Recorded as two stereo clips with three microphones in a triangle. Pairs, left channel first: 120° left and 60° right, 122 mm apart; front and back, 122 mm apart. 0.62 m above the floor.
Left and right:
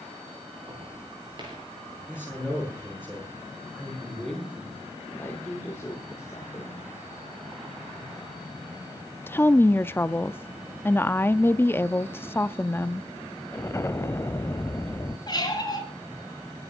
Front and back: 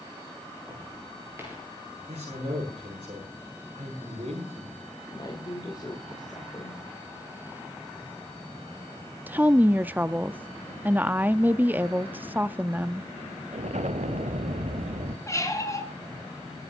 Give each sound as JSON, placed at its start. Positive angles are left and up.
{"t": 0.7, "sound": "footsteps", "azimuth_deg": -110, "distance_m": 7.5}
{"t": 2.1, "sound": "a man speaking", "azimuth_deg": -145, "distance_m": 8.0}
{"t": 5.1, "sound": "a woman speaking", "azimuth_deg": 50, "distance_m": 2.5}
{"t": 9.3, "sound": "a woman speaking", "azimuth_deg": 140, "distance_m": 0.5}
{"t": 13.5, "sound": "an explosion", "azimuth_deg": -175, "distance_m": 0.9}
{"t": 15.3, "sound": "a squeak", "azimuth_deg": 65, "distance_m": 3.0}